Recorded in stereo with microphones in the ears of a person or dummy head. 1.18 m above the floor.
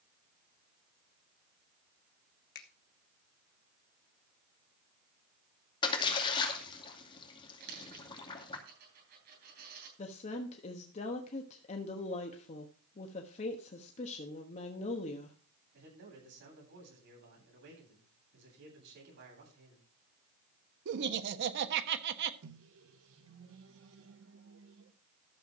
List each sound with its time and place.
2.5 s a finger snap: 60° left (ahead or behind), 1.2 m
5.8 s a splash: 30° left (ahead or behind), 2.5 m
7.6 s a dropped coin: 55° right (ahead or behind), 9.5 m
10.0 s a woman speaking: 35° left (ahead or behind), 1.3 m
15.7 s a man speaking: 70° right (ahead or behind), 9.5 m
20.9 s laughter: 65° right (ahead or behind), 1.3 m
22.4 s a microwave: 80° right, 1.3 m